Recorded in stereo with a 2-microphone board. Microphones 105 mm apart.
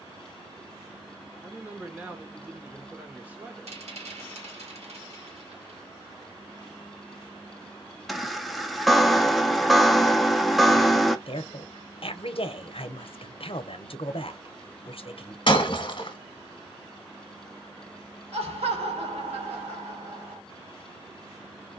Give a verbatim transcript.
I remember now that you didn't even put on your sweater. Therefore, every day I must compel them to go back, which they can do.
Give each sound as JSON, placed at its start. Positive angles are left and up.
{"t": 1.4, "sound": "a man speaking", "side_deg": -15, "distance_m": 1.2}
{"t": 3.7, "sound": "a rattle", "side_deg": -85, "distance_m": 2.0}
{"t": 8.1, "sound": "a chime", "side_deg": 0, "distance_m": 0.6}
{"t": 11.3, "sound": "a woman speaking", "side_deg": 60, "distance_m": 0.8}
{"t": 15.5, "sound": "breaking glass", "side_deg": 45, "distance_m": 1.1}
{"t": 18.3, "sound": "laughter", "side_deg": -75, "distance_m": 1.9}